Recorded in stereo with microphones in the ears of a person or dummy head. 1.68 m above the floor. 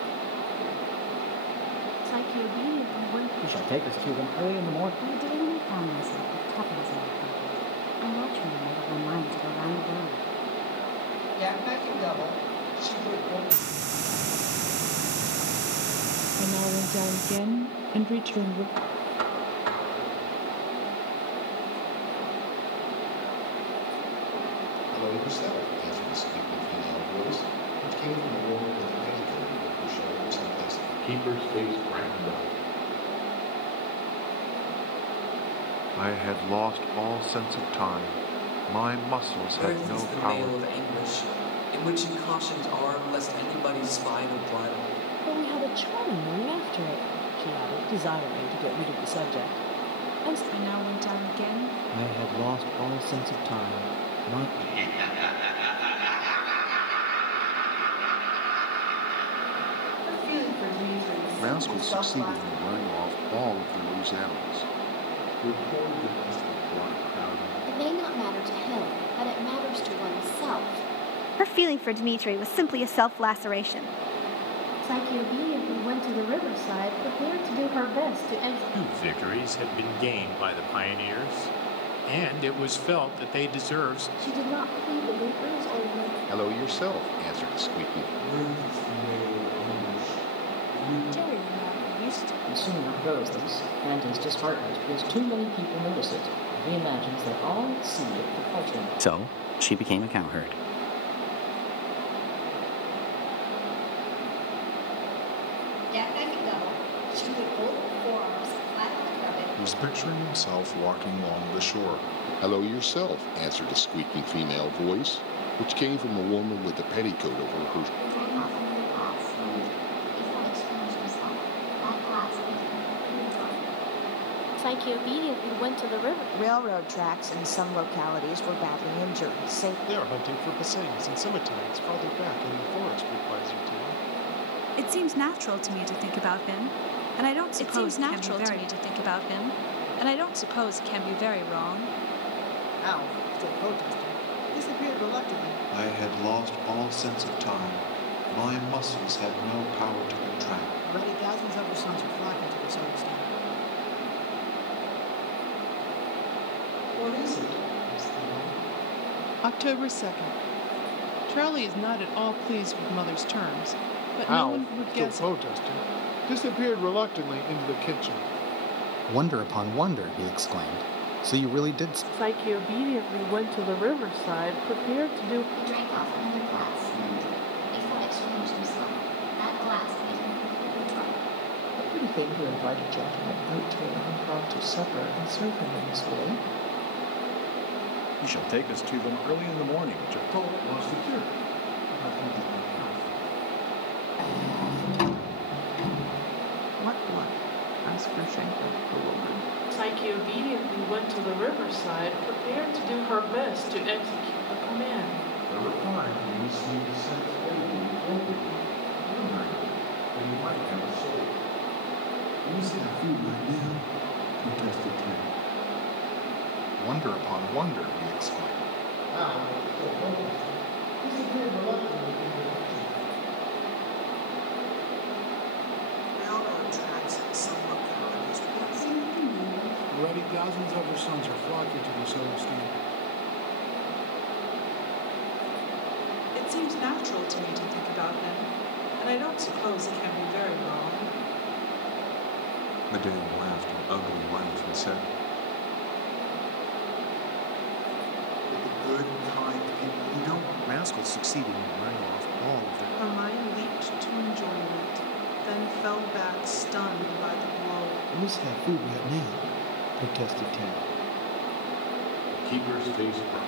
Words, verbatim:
It's like you're obedient and one. You shall take us to them early in the morning. I daily found myself with tuppence in my pocket, and watching them out of my mind to go round the world. Yeah, back in double. She would go. I now went down again and returned with. Chloe herself answered the squeaky female voice, which came from a woman with a petticoat over her shoulders and plastic. Keeper's face brightened up. I had lost all sense of time. My muscles had no the power. The mail of anguish, in which he cautioned arm lest anybody spy the blood. But we had a charming morning after it, she added, desiring to get rid of the subject. As I now went down again, I had lost all sense of time. My Rascal succeeded in running off all of the loose animals. The it may not matter to him, but it matters to oneself. Her feeling for Dmitri was simply a self-laceration. Psyche obediently went to the riverside, prepared to do her best to exit. Two victories had been gained by the pioneers, and it was felt that they deserved. She did not plead the reapers or the... Hello yourself, answered the squeaky. Jerry and used to. And soon outgrows this, and is disheartened because too many people notice it. He imagines that all at sea of propulsion. So, she became a cowherd. He was picturing himself walking along the shore. Hello yourself, answered a squeaking female voice, which came from a woman with a petticoat over her. Psyche obediently went to the river. Railroad tracks in some localities were badly injured. Safe. They are hunting for Poseidons and Scimitines farther back in the forest, replies Eutia. It seems natural to me to think about him, and I don't suppose it seems natural to me to think about him, and I don't suppose it can be very wrong. Al, still protesting, disappeared reluctantly. I had lost all sense of time. My muscles had no power to contract. Already thousands of her sons were flocking to the solar star. What is it? October second. Charlie is not at all pleased with Mother's terms, but Al, no one would guess still protesting, disappeared reluctantly into the kitchen. Wonder upon wonder, he exclaimed. So you really did... Psyche obediently went to the riverside, prepared to do... He drank off another glass, and before exchanged himself, that glass made him completely drunk. A pretty thing to invite a gentleman out to an impromptu supper and serve him in this way. You shall take us to them early in the morning. Jacob was the cure. What blood? asked Grushenka, bewildered. Psyche obediently went to the riverside, prepared to do her best to execute the command. The reply to me seemed to sense everything openly, wondering that he might have a soul. You see how I feel right now, protested Ted. Wonder upon wonder, he exclaimed. Now, so protested. Disappeared reluctantly in the kitchen. Railroad tracks in some localities were seen to move. Already thousands of her sons are flocking to the solar standard. It seems natural to me to think about him, and I don't suppose it can be very wrong. Madame laughed an ugly laugh and said, good, kind people who don't. Rascal succeeded in running off all of them. Her mind leaped to enjoyment, then fell back stunned by the blow. We must have food right now, protested Ted. The keeper's face broke.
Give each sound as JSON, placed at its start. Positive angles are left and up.
{"t": 2.0, "sound": "a woman speaking", "side_deg": -75, "distance_m": 1.2}
{"t": 3.4, "sound": "a man speaking", "side_deg": -15, "distance_m": 1.8}
{"t": 5.0, "sound": "a woman speaking", "side_deg": 15, "distance_m": 1.3}
{"t": 11.4, "sound": "a woman speaking", "side_deg": 20, "distance_m": 7.5}
{"t": 13.5, "sound": "a hiss", "side_deg": -55, "distance_m": 0.6}
{"t": 16.4, "sound": "a woman speaking", "side_deg": -35, "distance_m": 0.9}
{"t": 18.8, "sound": "knocking", "side_deg": -80, "distance_m": 2.5}
{"t": 24.9, "sound": "a man speaking", "side_deg": 50, "distance_m": 7.5}
{"t": 30.9, "sound": "a man speaking", "side_deg": 0, "distance_m": 4.0}
{"t": 36.0, "sound": "a man speaking", "side_deg": -5, "distance_m": 0.8}
{"t": 39.5, "sound": "a man speaking", "side_deg": 75, "distance_m": 6.5}
{"t": 45.3, "sound": "a woman speaking", "side_deg": -25, "distance_m": 1.6}
{"t": 50.5, "sound": "a woman speaking", "side_deg": -80, "distance_m": 3.0}
{"t": 51.9, "sound": "a man speaking", "side_deg": -30, "distance_m": 1.2}
{"t": 54.6, "sound": "laughter", "side_deg": -55, "distance_m": 5.5}
{"t": 60.1, "sound": "a woman speaking", "side_deg": -15, "distance_m": 8.0}
{"t": 61.4, "sound": "a man speaking", "side_deg": -20, "distance_m": 0.7}
{"t": 65.4, "sound": "a man speaking", "side_deg": 65, "distance_m": 2.5}
{"t": 67.7, "sound": "a woman speaking", "side_deg": 0, "distance_m": 3.0}
{"t": 71.4, "sound": "a woman speaking", "side_deg": 15, "distance_m": 0.5}
{"t": 74.8, "sound": "a woman speaking", "side_deg": -15, "distance_m": 2.5}
{"t": 78.7, "sound": "a man speaking", "side_deg": 70, "distance_m": 1.5}
{"t": 84.2, "sound": "a woman speaking", "side_deg": -20, "distance_m": 2.5}
{"t": 86.3, "sound": "a man speaking", "side_deg": 0, "distance_m": 1.0}
{"t": 88.2, "sound": "a man speaking", "side_deg": -60, "distance_m": 6.5}
{"t": 91.1, "sound": "a woman speaking", "side_deg": 70, "distance_m": 2.5}
{"t": 92.5, "sound": "a woman speaking", "side_deg": -25, "distance_m": 3.0}
{"t": 99.0, "sound": "a man speaking", "side_deg": 45, "distance_m": 0.6}
{"t": 105.9, "sound": "a woman speaking", "side_deg": -45, "distance_m": 6.5}
{"t": 109.6, "sound": "a man speaking", "side_deg": 85, "distance_m": 1.8}
{"t": 112.4, "sound": "a man speaking", "side_deg": 35, "distance_m": 0.8}
{"t": 118.0, "sound": "a woman speaking", "side_deg": -80, "distance_m": 7.0}
{"t": 124.6, "sound": "a woman speaking", "side_deg": 25, "distance_m": 0.5}
{"t": 126.3, "sound": "a woman speaking", "side_deg": 55, "distance_m": 0.9}
{"t": 129.9, "sound": "a man speaking", "side_deg": 40, "distance_m": 1.1}
{"t": 134.8, "sound": "a woman speaking", "side_deg": -55, "distance_m": 0.9}
{"t": 137.6, "sound": "a woman speaking", "side_deg": 70, "distance_m": 0.9}
{"t": 142.8, "sound": "a man speaking", "side_deg": 55, "distance_m": 2.5}
{"t": 145.7, "sound": "a man speaking", "side_deg": 40, "distance_m": 3.0}
{"t": 150.8, "sound": "a man speaking", "side_deg": 85, "distance_m": 2.5}
{"t": 157.0, "sound": "a woman speaking", "side_deg": 15, "distance_m": 9.0}
{"t": 159.4, "sound": "a woman speaking", "side_deg": 40, "distance_m": 1.0}
{"t": 164.3, "sound": "a man speaking", "side_deg": 10, "distance_m": 1.0}
{"t": 169.1, "sound": "a man speaking", "side_deg": -25, "distance_m": 0.6}
{"t": 172.1, "sound": "a woman speaking", "side_deg": -5, "distance_m": 0.6}
{"t": 175.6, "sound": "a woman speaking", "side_deg": -60, "distance_m": 8.0}
{"t": 181.8, "sound": "a woman speaking", "side_deg": -25, "distance_m": 2.5}
{"t": 188.2, "sound": "a man speaking", "side_deg": 55, "distance_m": 1.6}
{"t": 190.3, "sound": "a man speaking", "side_deg": 60, "distance_m": 3.0}
{"t": 194.2, "sound": "a sliding door", "side_deg": 45, "distance_m": 3.5}
{"t": 196.8, "sound": "a woman speaking", "side_deg": -80, "distance_m": 0.8}
{"t": 199.7, "sound": "a woman speaking", "side_deg": 0, "distance_m": 5.5}
{"t": 205.5, "sound": "a man speaking", "side_deg": -20, "distance_m": 8.0}
{"t": 212.4, "sound": "a man speaking", "side_deg": -70, "distance_m": 4.0}
{"t": 216.8, "sound": "a man speaking", "side_deg": -5, "distance_m": 2.0}
{"t": 219.1, "sound": "a man speaking", "side_deg": -25, "distance_m": 9.0}
{"t": 226.1, "sound": "a woman speaking", "side_deg": -75, "distance_m": 6.0}
{"t": 228.5, "sound": "a woman speaking", "side_deg": 85, "distance_m": 4.5}
{"t": 229.9, "sound": "a man speaking", "side_deg": -40, "distance_m": 1.8}
{"t": 236.3, "sound": "a woman speaking", "side_deg": 65, "distance_m": 5.5}
{"t": 242.9, "sound": "a man speaking", "side_deg": 80, "distance_m": 1.9}
{"t": 248.5, "sound": "a man speaking", "side_deg": -70, "distance_m": 3.5}
{"t": 250.7, "sound": "a man speaking", "side_deg": -60, "distance_m": 0.9}
{"t": 253.0, "sound": "a woman speaking", "side_deg": 80, "distance_m": 3.0}
{"t": 258.1, "sound": "a man speaking", "side_deg": -40, "distance_m": 1.7}
{"t": 262.3, "sound": "a man speaking", "side_deg": 80, "distance_m": 5.5}